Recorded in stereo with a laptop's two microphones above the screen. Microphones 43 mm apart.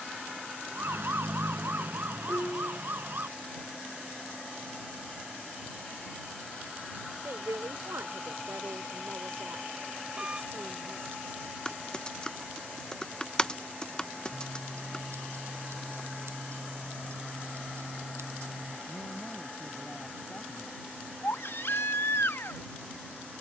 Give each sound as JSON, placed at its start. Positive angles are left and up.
{"t": 0.7, "sound": "a siren", "side_deg": -60}
{"t": 2.3, "sound": "a piano", "side_deg": 70}
{"t": 7.2, "sound": "a woman speaking", "side_deg": -80}
{"t": 10.2, "sound": "a doorbell", "side_deg": -25}
{"t": 11.7, "sound": "typing on a keyboard", "side_deg": 20}
{"t": 14.3, "sound": "scissors", "side_deg": -85}
{"t": 18.9, "sound": "a man speaking", "side_deg": 30}
{"t": 21.2, "sound": "a baby crying", "side_deg": 65}